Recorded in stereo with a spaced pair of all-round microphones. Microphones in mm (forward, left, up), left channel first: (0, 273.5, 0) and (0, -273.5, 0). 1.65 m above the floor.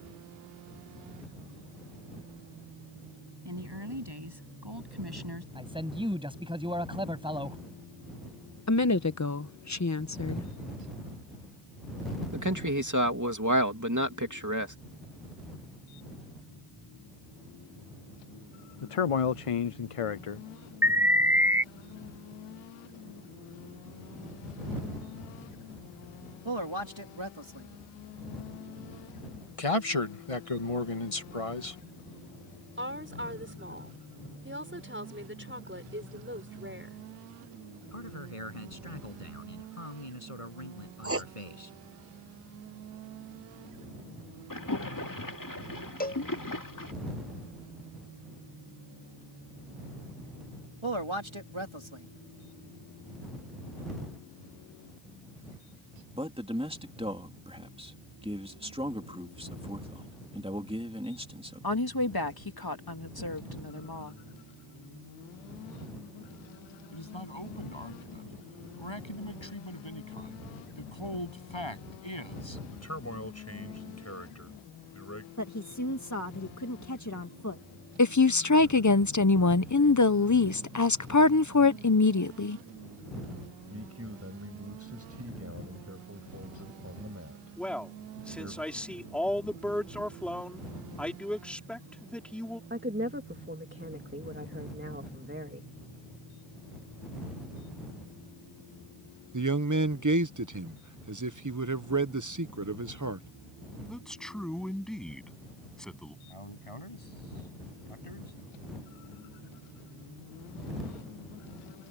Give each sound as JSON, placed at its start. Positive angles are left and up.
{"t": 3.5, "sound": "a woman speaking", "side_deg": -50}
{"t": 5.5, "sound": "a man speaking", "side_deg": -10}
{"t": 8.7, "sound": "a woman speaking", "side_deg": 30}
{"t": 12.3, "sound": "a man speaking", "side_deg": -30}
{"t": 18.8, "sound": "a man speaking", "side_deg": 70}
{"t": 20.8, "sound": "an alarm", "side_deg": -5}
{"t": 26.4, "sound": "a man speaking", "side_deg": -50}
{"t": 29.6, "sound": "a man speaking", "side_deg": 80}
{"t": 32.8, "sound": "a woman speaking", "side_deg": -20}
{"t": 37.9, "sound": "a man speaking", "side_deg": 75}
{"t": 41.0, "sound": "writing", "side_deg": -25}
{"t": 44.5, "sound": "a splash", "side_deg": 35}
{"t": 46.0, "sound": "a cowbell", "side_deg": 15}
{"t": 50.8, "sound": "a man speaking", "side_deg": -55}
{"t": 56.1, "sound": "a man speaking", "side_deg": -10}
{"t": 61.6, "sound": "a woman speaking", "side_deg": 40}
{"t": 66.9, "sound": "a man speaking", "side_deg": 55}
{"t": 72.7, "sound": "a man speaking", "side_deg": 25}
{"t": 75.4, "sound": "a woman speaking", "side_deg": 30}
{"t": 78.0, "sound": "a woman speaking", "side_deg": 35}
{"t": 83.7, "sound": "a man speaking", "side_deg": -25}
{"t": 87.6, "sound": "a man speaking", "side_deg": 0}
{"t": 92.7, "sound": "a woman speaking", "side_deg": -20}
{"t": 99.3, "sound": "a man speaking", "side_deg": -35}
{"t": 103.9, "sound": "a man speaking", "side_deg": 0}
{"t": 106.2, "sound": "a man speaking", "side_deg": 75}